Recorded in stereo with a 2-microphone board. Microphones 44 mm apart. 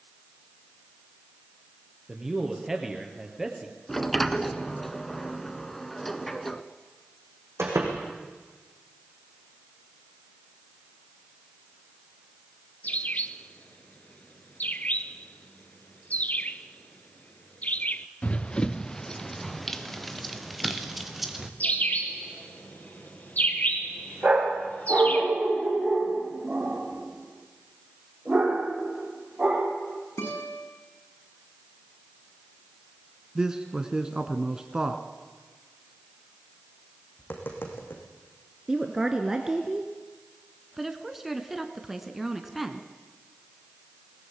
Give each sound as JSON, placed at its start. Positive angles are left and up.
{"t": 2.1, "sound": "a man speaking", "side_deg": -10, "distance_m": 2.5}
{"t": 3.9, "sound": "a sliding door", "side_deg": 5, "distance_m": 1.0}
{"t": 7.6, "sound": "a door slam", "side_deg": -80, "distance_m": 4.5}
{"t": 12.8, "sound": "a bird", "side_deg": 35, "distance_m": 0.6}
{"t": 18.2, "sound": "running footsteps", "side_deg": 30, "distance_m": 0.8}
{"t": 21.6, "sound": "a bird", "side_deg": 35, "distance_m": 2.5}
{"t": 24.2, "sound": "a dog barking", "side_deg": -30, "distance_m": 4.5}
{"t": 30.2, "sound": "a guitar", "side_deg": 85, "distance_m": 6.5}
{"t": 33.4, "sound": "a man speaking", "side_deg": -15, "distance_m": 1.3}
{"t": 37.2, "sound": "tapping", "side_deg": 50, "distance_m": 4.0}
{"t": 38.7, "sound": "a woman speaking", "side_deg": -15, "distance_m": 1.3}
{"t": 40.8, "sound": "a woman speaking", "side_deg": -10, "distance_m": 1.4}